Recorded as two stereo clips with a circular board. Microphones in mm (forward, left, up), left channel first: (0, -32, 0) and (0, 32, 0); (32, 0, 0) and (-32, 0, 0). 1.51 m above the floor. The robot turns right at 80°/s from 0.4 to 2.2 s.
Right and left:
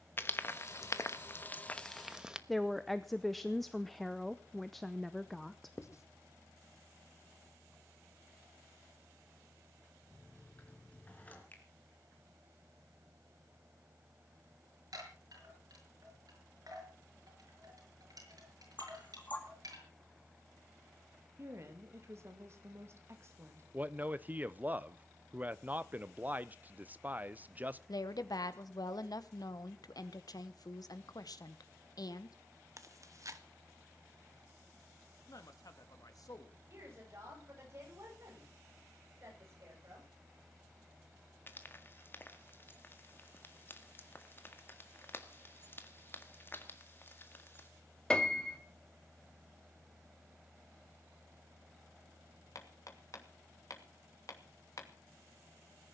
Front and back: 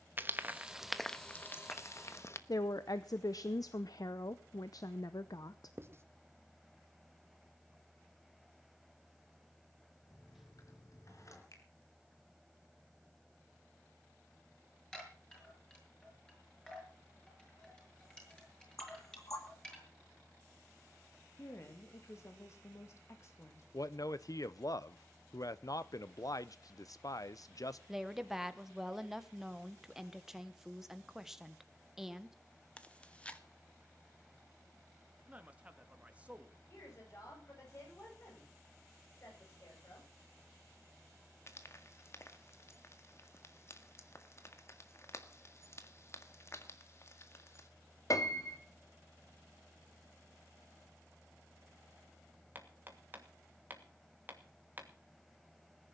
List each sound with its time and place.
0.2 s frying: 130° right, 1.0 m; by 2.4 s 15° left, 1.0 m
2.5 s a woman speaking: straight ahead, 0.7 m
5.8 s writing: 130° right, 1.0 m
10.1 s a dropped coin: 25° right, 3.5 m
11.5 s a finger snap: 30° right, 3.5 m
14.9 s a chime: 75° left, 6.5 m
18.8 s knocking: 25° right, 2.5 m
21.4 s a woman speaking: 45° left, 3 m
23.7 s a man speaking: 25° left, 0.8 m
27.9 s a woman speaking: 95° right, 1.3 m
32.8 s chewing: 70° left, 1.3 m
35.3 s a man speaking: 110° right, 2 m
36.7 s a woman speaking: 45° left, 9 m
41.5 s frying: 40° right, 1.8 m
48.1 s a piano: 15° right, 1.9 m
52.5 s hammering: 120° right, 2.5 m